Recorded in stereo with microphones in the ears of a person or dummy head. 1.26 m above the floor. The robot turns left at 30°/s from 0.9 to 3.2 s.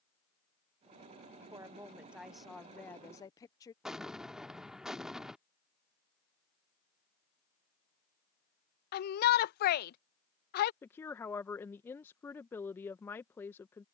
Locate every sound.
1.5 s a woman speaking: 150° right; by 3.7 s 155° left
3.8 s an explosion: 5° right (ahead or behind)
8.9 s a shout: 50° left (ahead or behind)
10.8 s a woman speaking: 20° left (ahead or behind)